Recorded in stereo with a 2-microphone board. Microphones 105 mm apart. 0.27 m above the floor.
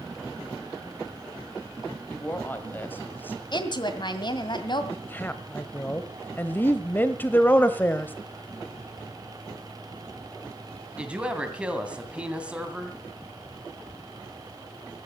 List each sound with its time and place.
2.1 s a woman speaking: 20° left (ahead or behind), 1.7 m
3.5 s a woman speaking: 45° left (ahead or behind), 1.9 m
4.9 s a woman speaking: 20° left (ahead or behind), 0.9 m
11.0 s a woman speaking: 10° right (ahead or behind), 2.5 m